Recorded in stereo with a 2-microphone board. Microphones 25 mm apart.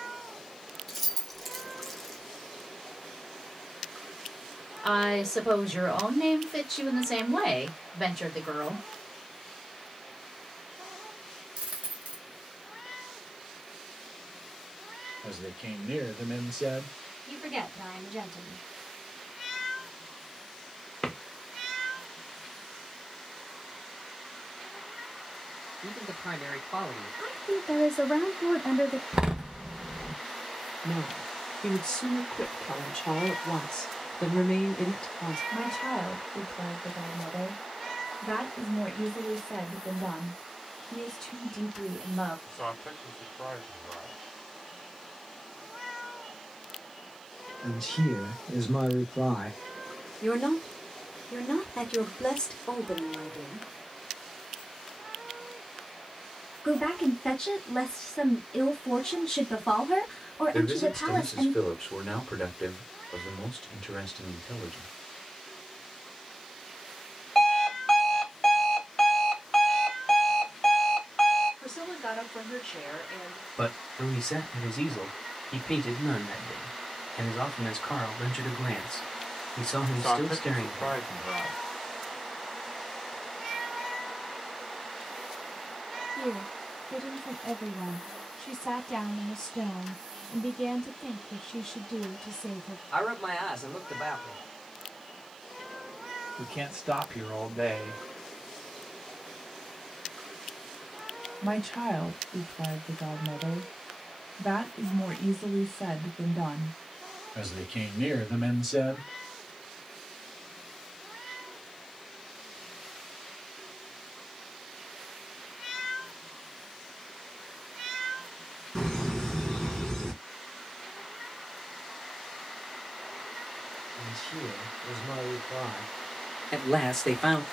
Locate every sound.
0.9 s keys jangling: centre (ahead or behind), 0.8 m; by 2.2 s 5° left (ahead or behind), 0.7 m
4.8 s a woman speaking: centre (ahead or behind), 1.3 m
11.6 s a dropped coin: 80° right, 0.6 m
15.2 s a man speaking: 20° right (ahead or behind), 1.2 m
17.3 s a woman speaking: 30° right (ahead or behind), 1.6 m
21.0 s a drawer: 30° left (ahead or behind), 0.5 m
25.8 s a man speaking: 10° left (ahead or behind), 0.9 m
27.2 s a woman speaking: 20° left (ahead or behind), 0.8 m
29.1 s a door slam: 40° right (ahead or behind), 0.6 m
30.8 s a woman speaking: 25° left (ahead or behind), 0.9 m
35.5 s a woman speaking: 25° left (ahead or behind), 1.2 m
42.5 s a man speaking: 20° left (ahead or behind), 1.2 m
47.6 s a man speaking: 10° left (ahead or behind), 0.7 m
50.2 s a woman speaking: 40° left (ahead or behind), 1.0 m
56.6 s a woman speaking: 30° left (ahead or behind), 1.4 m
60.5 s a man speaking: 15° left (ahead or behind), 1.3 m
67.3 s an alarm clock: 10° left (ahead or behind), 0.7 m
71.6 s a woman speaking: 15° left (ahead or behind), 1.4 m
73.6 s a man speaking: 25° left (ahead or behind), 1.3 m
79.9 s a man speaking: 25° left (ahead or behind), 0.9 m
86.2 s a woman speaking: 20° left (ahead or behind), 1.6 m
92.9 s a man speaking: 25° left (ahead or behind), 1.6 m
96.4 s a man speaking: 35° right (ahead or behind), 0.9 m
101.4 s a woman speaking: 5° left (ahead or behind), 0.9 m
107.3 s a man speaking: 15° right (ahead or behind), 1.3 m
118.8 s laughter: 25° left (ahead or behind), 1.8 m
124.0 s a man speaking: 15° left (ahead or behind), 1.0 m
126.5 s a man speaking: 15° left (ahead or behind), 1.0 m